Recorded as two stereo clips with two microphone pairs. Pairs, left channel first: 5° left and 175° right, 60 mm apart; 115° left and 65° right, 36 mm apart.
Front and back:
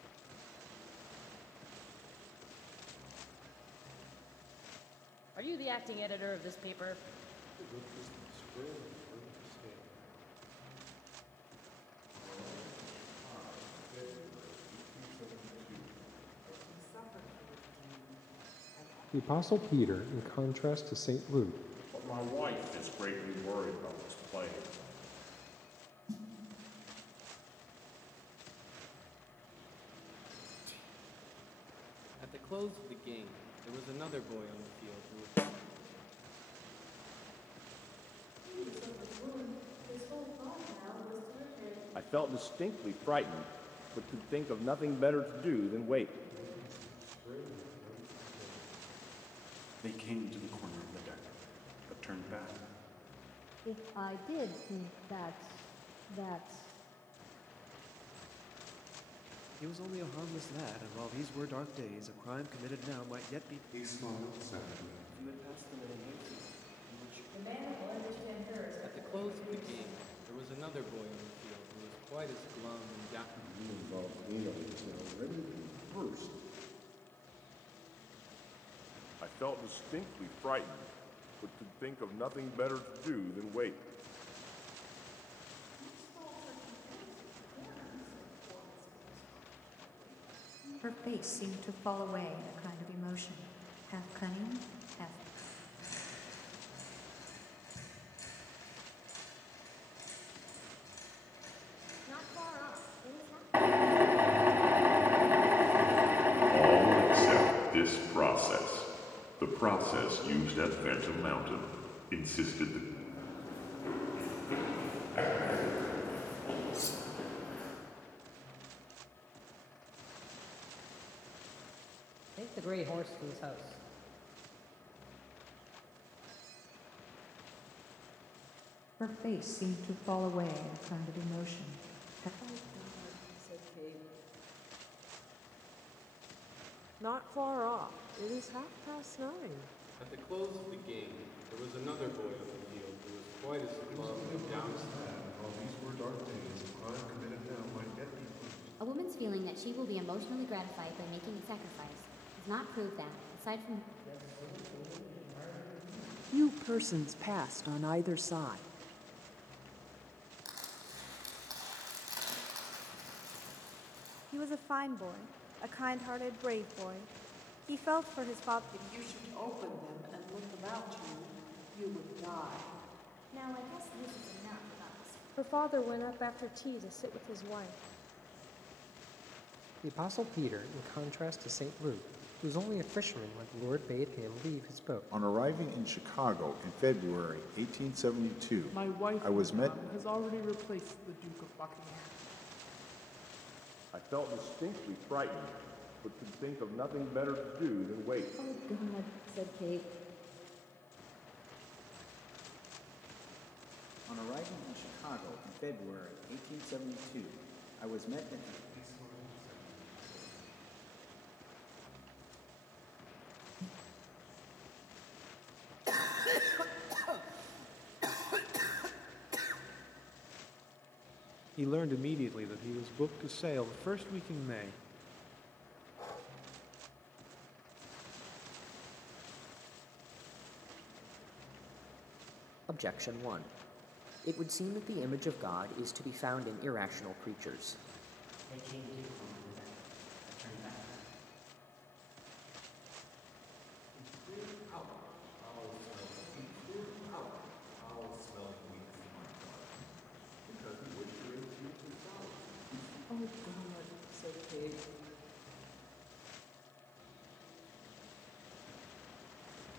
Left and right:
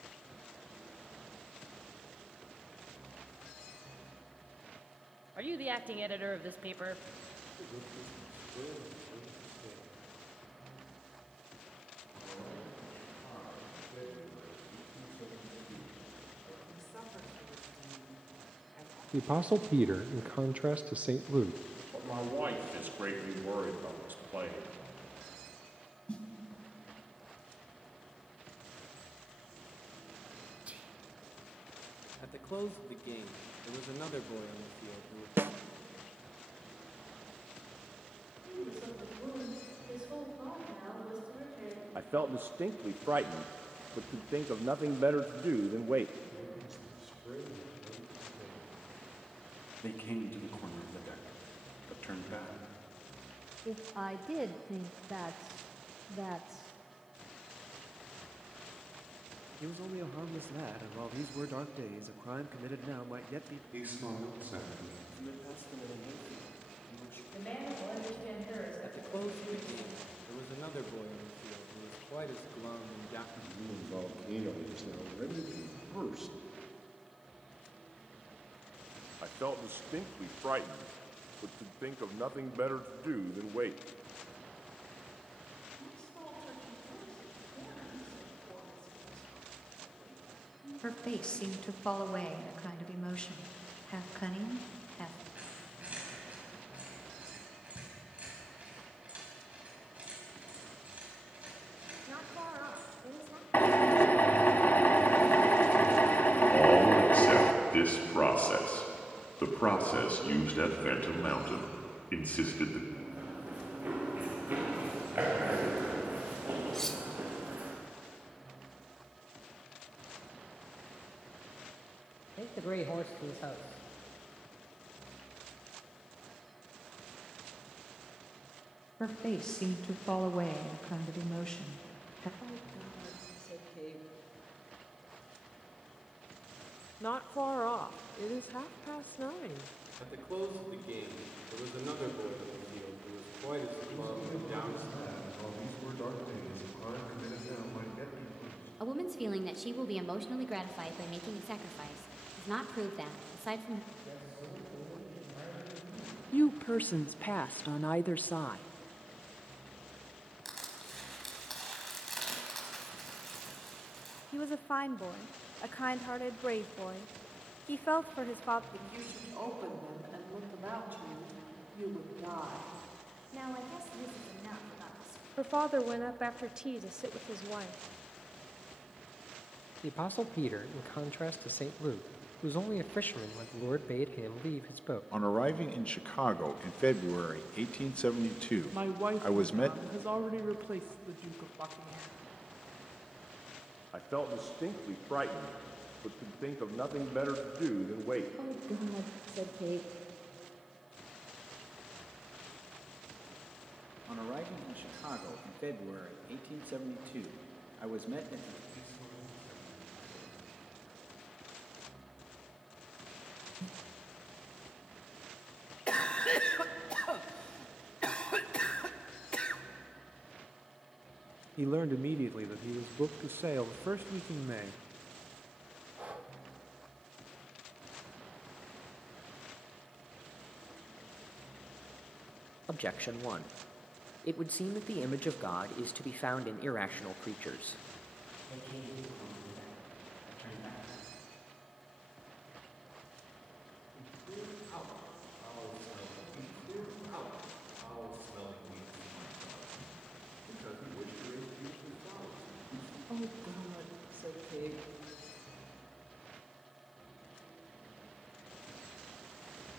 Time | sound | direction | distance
5.4 | a woman speaking | 25° right | 0.8 m
7.6 | a man speaking | 80° right | 3 m
12.1 | a man speaking | 90° left | 8.5 m
16.6 | a woman speaking | 30° left | 4.5 m
19.1 | a man speaking | 15° right | 0.6 m
21.9 | a man speaking | 40° right | 2.5 m
26.1 | a snare drum | 170° left | 3.5 m
30.7 | whispering | 120° right | 1.0 m
32.2 | a man speaking | 120° left | 1.2 m
35.4 | a snare drum | 50° right | 0.6 m
38.5 | a woman speaking | 130° right | 6.5 m
42.0 | a man speaking | 85° right | 0.6 m
46.2 | a man speaking | 145° right | 6.5 m
49.8 | a man speaking | 100° left | 3 m
53.6 | a woman speaking | 10° left | 0.8 m
59.6 | a man speaking | 80° right | 1.1 m
63.7 | a man speaking | 30° right | 4.5 m
65.1 | a man speaking | 125° left | 2.5 m
67.3 | a woman speaking | 170° left | 8 m
68.8 | a man speaking | 105° left | 1.4 m
73.3 | a man speaking | 145° right | 3 m
79.2 | a man speaking | 50° right | 0.8 m
85.8 | a woman speaking | 50° left | 7 m
90.8 | a woman speaking | 50° left | 1.7 m
95.3 | a squeak | 20° right | 7.5 m
102.1 | a woman speaking | 60° right | 2 m
103.5 | a drill | 135° left | 1.4 m
106.5 | a man speaking | 70° left | 2.5 m
112.9 | running footsteps | 30° right | 7.5 m
116.7 | cutlery clinking | 35° left | 2 m
122.4 | a man speaking | 95° left | 1.1 m
129.0 | a woman speaking | 45° left | 1.1 m
132.4 | a woman speaking | 50° left | 2.5 m
137.0 | a woman speaking | 150° left | 0.5 m
140.0 | a man speaking | 100° right | 4 m
143.9 | a man speaking | 115° left | 5.5 m
148.8 | a woman speaking | 150° right | 1.7 m
153.9 | a man speaking | 30° right | 6 m
156.3 | a woman speaking | 155° left | 0.6 m
160.4 | crushing | 160° right | 4.5 m
164.3 | a woman speaking | 140° left | 0.5 m
168.7 | a woman speaking | 95° right | 4 m
173.3 | a woman speaking | 135° right | 3 m
175.4 | a woman speaking | 5° left | 0.7 m
179.8 | a man speaking | 150° left | 0.6 m
185.1 | a man speaking | 170° left | 0.9 m
188.7 | a woman speaking | 40° right | 1.2 m
193.9 | a man speaking | 155° right | 1.1 m
198.4 | a woman speaking | 55° right | 1.6 m
204.1 | a man speaking | 30° right | 1.5 m
208.7 | a man speaking | 150° left | 4.5 m
213.6 | a snare drum | 105° right | 0.6 m
215.9 | a cough | 175° left | 1.1 m
221.6 | a man speaking | 75° right | 0.6 m
226.0 | breathing | 25° right | 1.1 m
232.7 | a man speaking | 160° left | 0.8 m
238.5 | a man speaking | 90° left | 9 m
243.9 | a man speaking | 70° left | 6 m
246.3 | a man speaking | 40° right | 4.5 m
253.1 | a woman speaking | 40° right | 2.5 m